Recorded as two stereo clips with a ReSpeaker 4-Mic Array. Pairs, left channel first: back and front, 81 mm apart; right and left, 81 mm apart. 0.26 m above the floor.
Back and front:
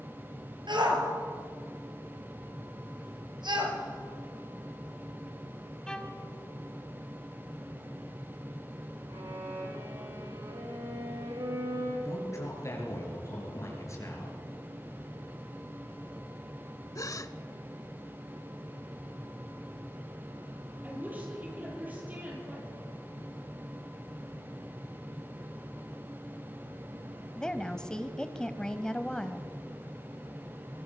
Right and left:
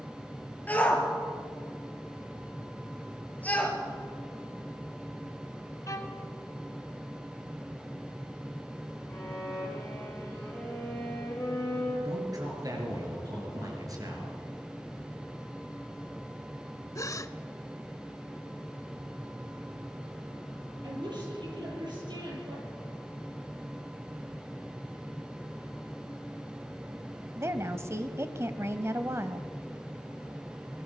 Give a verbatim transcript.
Don't drop that order upon the blankets now. I wish you could understand, but... There now, see? It can't rain yet a while.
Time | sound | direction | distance
0.7 | a shout | 20° right | 4.5 m
5.9 | a violin | 105° right | 1.4 m
9.1 | a violin | 20° right | 10 m
12.1 | a man speaking | 130° left | 5.5 m
16.9 | a gasp | 135° right | 0.7 m
20.8 | a woman speaking | 70° left | 8.5 m
27.4 | a woman speaking | 105° left | 1.3 m